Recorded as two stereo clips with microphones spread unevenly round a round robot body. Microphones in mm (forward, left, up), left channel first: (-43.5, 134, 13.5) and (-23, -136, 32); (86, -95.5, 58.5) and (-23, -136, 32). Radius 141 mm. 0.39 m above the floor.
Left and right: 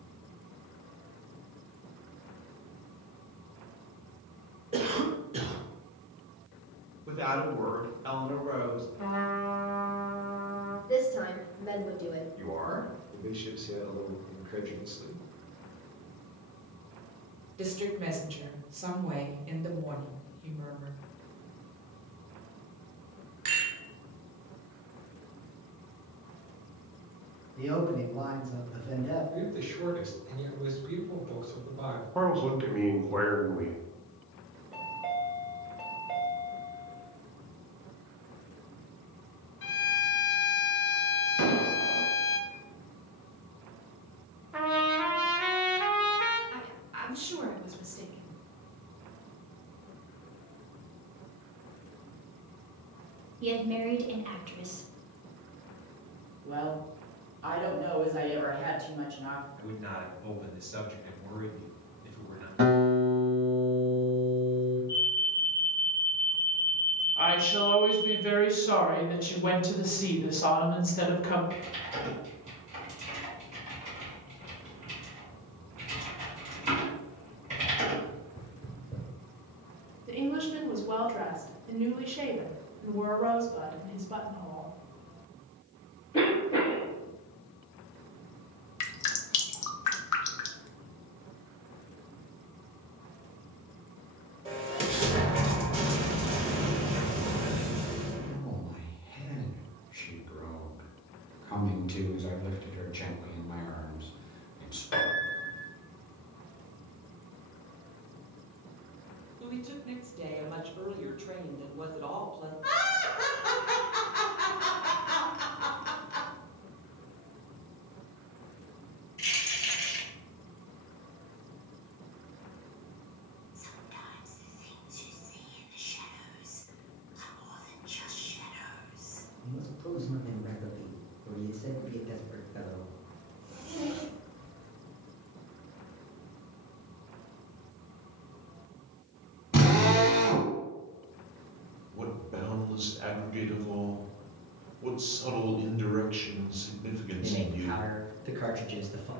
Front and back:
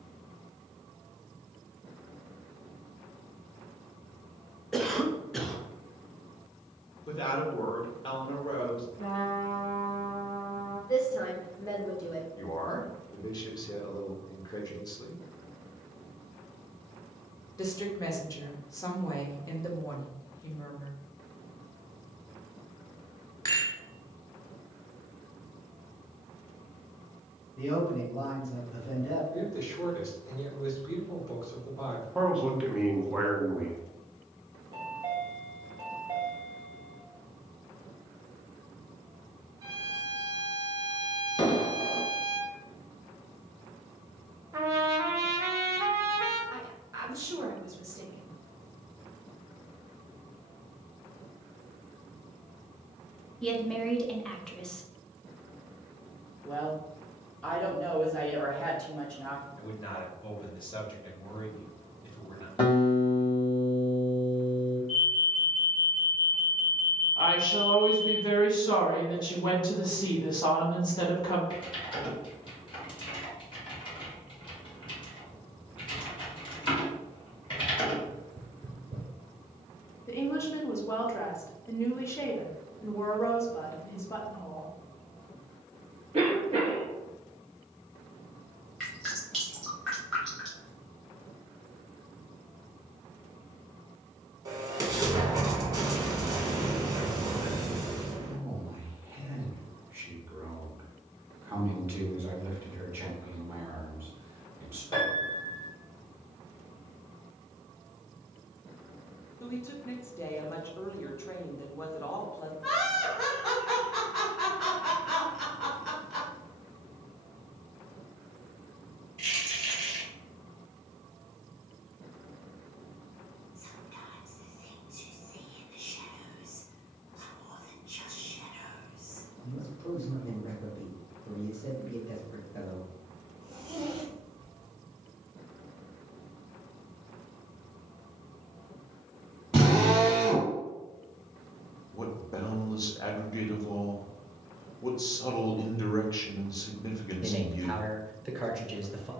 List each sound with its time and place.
4.7 s a cough: 105° right, 0.8 m
7.1 s a woman speaking: 15° right, 1.1 m
9.0 s a trumpet: 60° left, 0.7 m
10.9 s a woman speaking: 65° left, 0.8 m
12.3 s a man speaking: 25° right, 0.9 m
17.6 s a woman speaking: 35° right, 0.8 m
23.4 s a rattle: 45° right, 0.9 m
27.6 s a man speaking: 10° left, 2.0 m
29.3 s a man speaking: 40° right, 1.3 m
32.1 s a man speaking: straight behind, 0.8 m
34.7 s a chime: straight behind, 1.0 m
39.6 s a violin: 140° left, 0.5 m
41.4 s an explosion: 40° right, 0.7 m
44.5 s a trumpet: 175° right, 0.6 m
46.5 s a woman speaking: 150° right, 1.3 m
53.4 s a woman speaking: 90° right, 0.9 m
56.4 s a woman speaking: 80° right, 1.0 m
59.6 s a man speaking: 30° right, 1.6 m
62.6 s a guitar: 30° right, 1.9 m
64.9 s an alarm: 5° right, 1.8 m
67.2 s a woman speaking: 70° left, 0.9 m
71.5 s typing on a keyboard: 25° right, 1.9 m
78.1 s knocking: 170° left, 1.2 m
80.1 s a woman speaking: 45° right, 0.9 m
86.1 s a cough: 165° left, 1.5 m
88.8 s dripping: 110° left, 0.6 m
94.5 s an explosion: 150° right, 1.5 m
98.3 s a man speaking: 155° left, 1.0 m
104.9 s a piano: 80° left, 1.2 m
109.4 s a woman speaking: 50° right, 0.8 m
112.6 s laughter: 125° left, 1.1 m
119.2 s keys jangling: 165° left, 1.3 m
123.5 s whispering: 95° left, 1.3 m
129.4 s a man speaking: 85° left, 1.5 m
133.4 s a zipper: 155° right, 1.0 m
139.5 s a drill: 125° left, 1.8 m
141.9 s a man speaking: 35° right, 0.9 m
147.2 s a man speaking: 95° right, 1.2 m